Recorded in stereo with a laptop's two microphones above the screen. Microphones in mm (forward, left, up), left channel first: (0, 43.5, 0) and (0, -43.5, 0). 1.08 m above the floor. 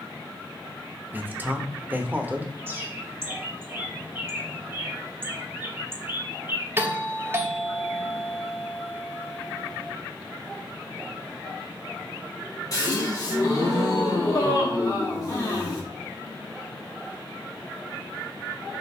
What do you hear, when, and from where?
1.1 s a man speaking: 20° right (ahead or behind), 0.9 m
2.7 s a bird: 25° right (ahead or behind), 0.7 m
6.8 s a doorbell: 25° right (ahead or behind), 0.9 m
12.7 s a gasp: 45° left (ahead or behind), 1.2 m